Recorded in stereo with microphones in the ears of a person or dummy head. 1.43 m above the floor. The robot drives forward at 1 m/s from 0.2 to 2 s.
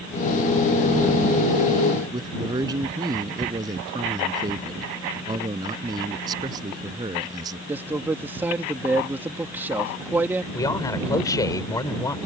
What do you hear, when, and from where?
2.1 s a man speaking: 25° right (ahead or behind)
7.7 s a man speaking: 15° right (ahead or behind)
10.5 s a man speaking: 15° left (ahead or behind)